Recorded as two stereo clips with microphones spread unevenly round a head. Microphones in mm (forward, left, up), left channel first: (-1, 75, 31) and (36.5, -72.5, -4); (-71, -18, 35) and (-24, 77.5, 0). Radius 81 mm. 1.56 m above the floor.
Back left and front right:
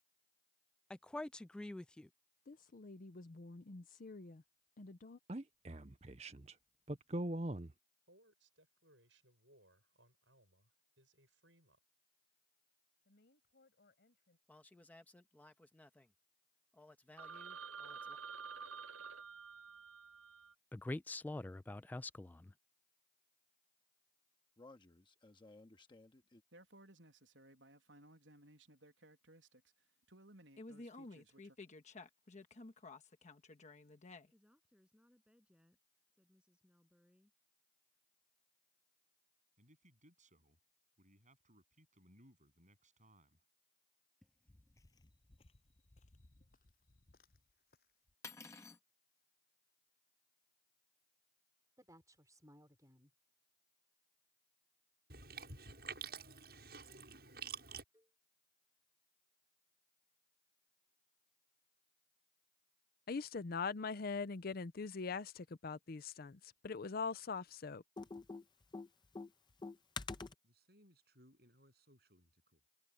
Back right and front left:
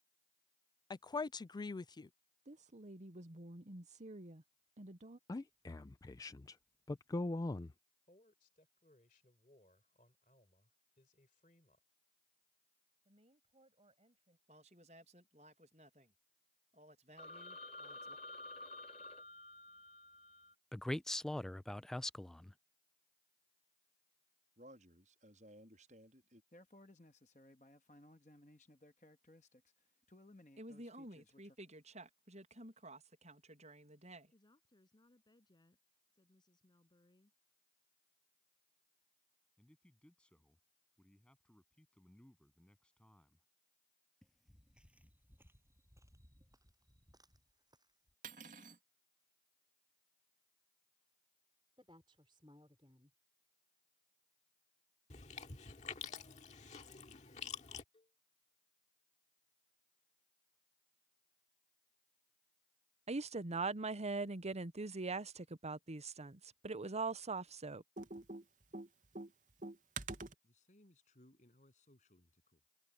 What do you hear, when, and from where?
0.9 s a woman speaking: 170° right
2.5 s a woman speaking: 75° left
5.3 s a man speaking: 130° right
8.1 s a man speaking: 85° right
13.1 s a woman speaking: 90° left
14.5 s a man speaking: 25° left
17.2 s a phone ringing: 85° right
20.7 s a man speaking: 170° left
24.6 s a man speaking: 45° left
26.5 s a man speaking: 80° right
30.6 s a woman speaking: 60° left
34.3 s a woman speaking: 160° right
39.6 s a man speaking: 35° right
44.2 s footsteps: straight behind; by 48.1 s 115° left
48.2 s cutlery clinking: 40° left
51.8 s a woman speaking: 5° right
55.1 s chewing: 110° right
57.9 s a cowbell: 150° right
63.1 s a woman speaking: 85° left
68.0 s typing on a keyboard: 45° left
70.4 s a man speaking: 105° right